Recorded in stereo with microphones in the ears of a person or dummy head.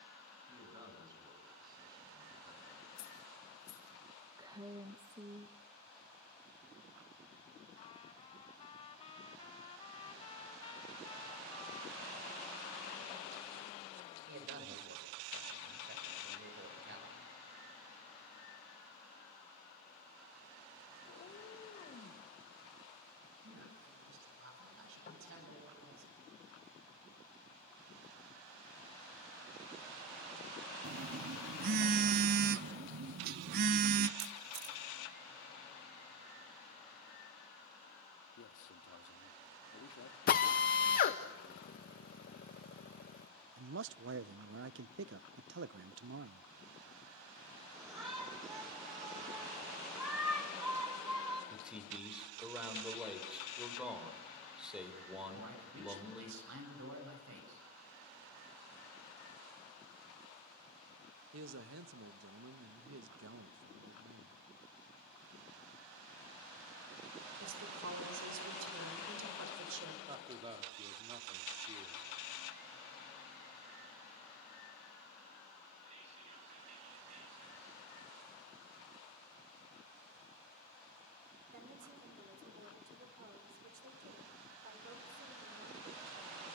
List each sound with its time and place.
0.5 s a man speaking: 25° right (ahead or behind), 10 m
3.0 s a dropped coin: 55° left (ahead or behind), 3 m
4.4 s a woman speaking: 20° right (ahead or behind), 0.9 m
7.8 s a trumpet: 40° left (ahead or behind), 3 m
14.3 s a man speaking: 65° right (ahead or behind), 6 m
21.1 s a cat meowing: 50° left (ahead or behind), 3 m
23.4 s a man speaking: 85° right, 9.5 m
25.1 s knocking: 45° left (ahead or behind), 6.5 m
30.8 s a phone buzzing: 45° right (ahead or behind), 0.8 m
34.2 s a camera shutter: 55° right (ahead or behind), 2.5 m
38.4 s a man speaking: 85° left, 2 m
40.3 s a drill: 55° left (ahead or behind), 1.8 m
43.6 s a man speaking: 65° right (ahead or behind), 0.7 m
47.7 s a shout: 20° right (ahead or behind), 4.5 m
51.5 s a man speaking: 5° right (ahead or behind), 4.5 m
55.3 s a man speaking: 80° right, 8.5 m
61.3 s a man speaking: 75° right (ahead or behind), 1.4 m
67.4 s a woman speaking: 75° right (ahead or behind), 5.5 m
70.1 s a man speaking: 30° right (ahead or behind), 2.5 m
75.8 s whispering: 40° right (ahead or behind), 9 m
81.5 s a woman speaking: 45° right (ahead or behind), 5 m